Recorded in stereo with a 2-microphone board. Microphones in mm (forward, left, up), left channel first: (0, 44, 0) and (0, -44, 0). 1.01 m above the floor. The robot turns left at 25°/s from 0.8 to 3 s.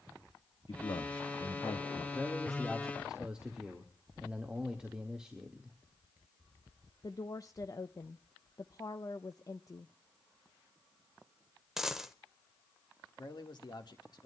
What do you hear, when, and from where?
0.7 s a man speaking: 120° left, 1.5 m; by 2.0 s 90° left, 1.5 m
2.1 s a man speaking: 10° left (ahead or behind), 1.7 m; by 5.8 s 10° right (ahead or behind), 1.7 m
7.0 s a woman speaking: 40° left (ahead or behind), 0.5 m
11.8 s a dropped coin: 5° right (ahead or behind), 0.9 m
13.2 s a man speaking: 55° left (ahead or behind), 1.5 m